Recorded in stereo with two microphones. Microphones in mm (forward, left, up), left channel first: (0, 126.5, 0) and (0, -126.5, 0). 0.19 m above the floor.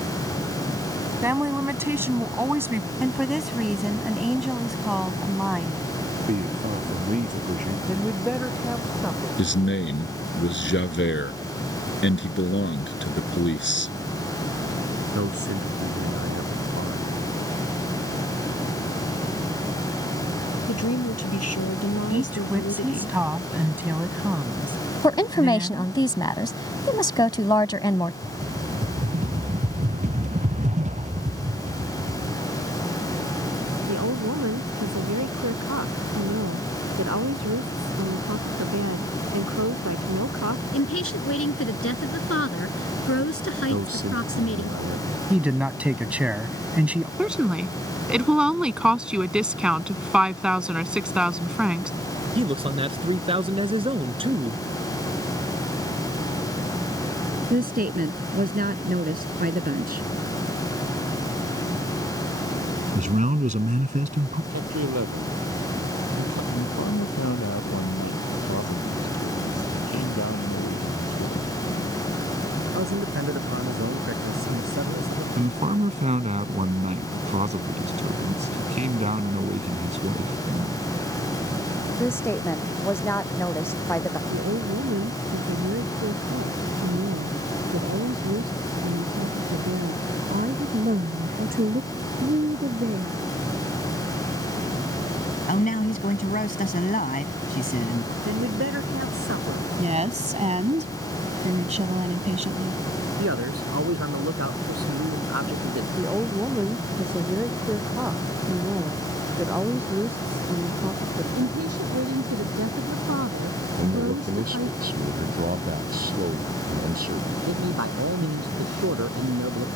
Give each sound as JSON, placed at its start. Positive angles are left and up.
{"t": 1.2, "sound": "a woman speaking", "side_deg": -10}
{"t": 3.0, "sound": "a woman speaking", "side_deg": 0}
{"t": 6.3, "sound": "a man speaking", "side_deg": -30}
{"t": 7.9, "sound": "a man speaking", "side_deg": 0}
{"t": 9.4, "sound": "a man speaking", "side_deg": 45}
{"t": 15.1, "sound": "a man speaking", "side_deg": -60}
{"t": 20.7, "sound": "a woman speaking", "side_deg": 70}
{"t": 22.1, "sound": "a woman speaking", "side_deg": -10}
{"t": 25.0, "sound": "a woman speaking", "side_deg": 15}
{"t": 28.2, "sound": "a rattle", "side_deg": -30}
{"t": 33.9, "sound": "a woman speaking", "side_deg": -85}
{"t": 40.7, "sound": "a woman speaking", "side_deg": 60}
{"t": 43.7, "sound": "a man speaking", "side_deg": -60}
{"t": 45.3, "sound": "a man speaking", "side_deg": -5}
{"t": 47.2, "sound": "a woman speaking", "side_deg": -5}
{"t": 52.4, "sound": "a man speaking", "side_deg": -20}
{"t": 57.5, "sound": "a woman speaking", "side_deg": -35}
{"t": 63.0, "sound": "a man speaking", "side_deg": -30}
{"t": 64.5, "sound": "a man speaking", "side_deg": -75}
{"t": 66.5, "sound": "a man speaking", "side_deg": 70}
{"t": 72.7, "sound": "a man speaking", "side_deg": -55}
{"t": 75.3, "sound": "a man speaking", "side_deg": -25}
{"t": 82.0, "sound": "a woman speaking", "side_deg": 10}
{"t": 84.3, "sound": "a woman speaking", "side_deg": -55}
{"t": 90.3, "sound": "a woman speaking", "side_deg": -35}
{"t": 95.5, "sound": "a man speaking", "side_deg": 35}
{"t": 98.2, "sound": "a man speaking", "side_deg": -55}
{"t": 99.8, "sound": "a woman speaking", "side_deg": -25}
{"t": 103.2, "sound": "a man speaking", "side_deg": -65}
{"t": 106.0, "sound": "a woman speaking", "side_deg": -5}
{"t": 111.3, "sound": "a woman speaking", "side_deg": -65}
{"t": 113.8, "sound": "a man speaking", "side_deg": -35}
{"t": 117.5, "sound": "a man speaking", "side_deg": -80}